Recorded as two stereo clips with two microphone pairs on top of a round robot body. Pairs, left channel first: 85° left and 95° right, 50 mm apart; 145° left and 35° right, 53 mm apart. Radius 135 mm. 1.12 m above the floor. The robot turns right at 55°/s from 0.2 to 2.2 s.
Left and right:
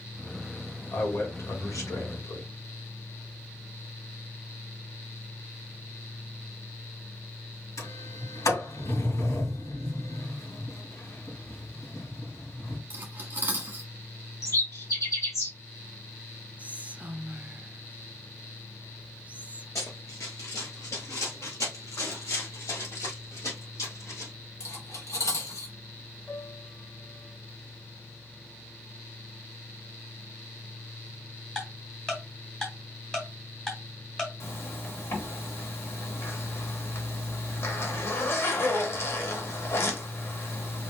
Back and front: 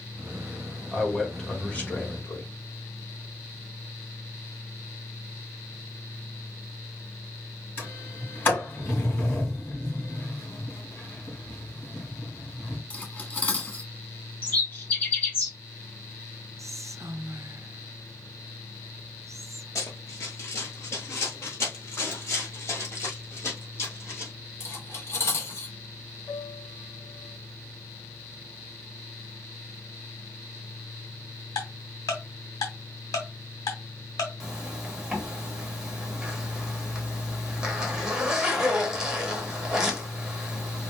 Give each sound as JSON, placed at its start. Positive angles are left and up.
{"t": 0.9, "sound": "a man speaking", "azimuth_deg": 40, "distance_m": 3.0}
{"t": 7.8, "sound": "a sliding door", "azimuth_deg": 90, "distance_m": 3.5}
{"t": 12.9, "sound": "cutlery clinking", "azimuth_deg": -150, "distance_m": 1.0}
{"t": 14.4, "sound": "a bird", "azimuth_deg": 90, "distance_m": 3.0}
{"t": 16.6, "sound": "whispering", "azimuth_deg": -30, "distance_m": 0.6}
{"t": 19.8, "sound": "running footsteps", "azimuth_deg": 120, "distance_m": 1.3}
{"t": 24.6, "sound": "cutlery clinking", "azimuth_deg": 100, "distance_m": 2.5}
{"t": 26.3, "sound": "a piano", "azimuth_deg": 145, "distance_m": 1.6}
{"t": 31.6, "sound": "ticking", "azimuth_deg": 170, "distance_m": 1.5}
{"t": 34.4, "sound": "a zipper", "azimuth_deg": 45, "distance_m": 2.0}